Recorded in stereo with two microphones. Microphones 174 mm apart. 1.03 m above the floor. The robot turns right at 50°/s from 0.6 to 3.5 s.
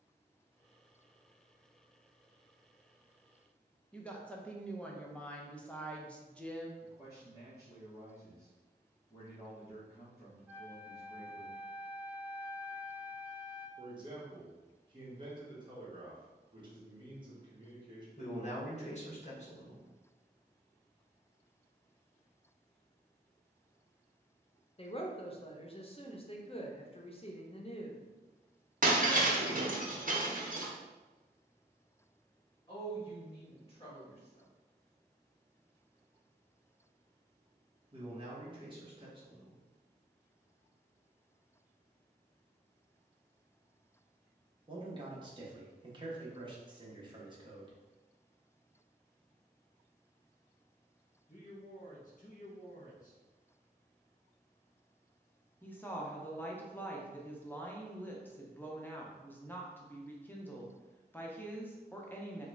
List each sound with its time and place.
3.9 s a woman speaking: 5° left (ahead or behind), 0.5 m
6.8 s a man speaking: 20° left (ahead or behind), 1.0 m
10.5 s a flute: 10° right (ahead or behind), 0.5 m
13.8 s a man speaking: 25° right (ahead or behind), 1.1 m
18.2 s a man speaking: 40° left (ahead or behind), 1.1 m
24.8 s a woman speaking: 35° left (ahead or behind), 0.5 m
28.8 s breaking glass: 55° right (ahead or behind), 0.7 m
32.7 s a woman speaking: 35° left (ahead or behind), 1.7 m
37.9 s a man speaking: 30° right (ahead or behind), 1.3 m
44.7 s a man speaking: 25° right (ahead or behind), 0.8 m
51.3 s a man speaking: 50° left (ahead or behind), 1.1 m
55.6 s a woman speaking: 10° left (ahead or behind), 0.6 m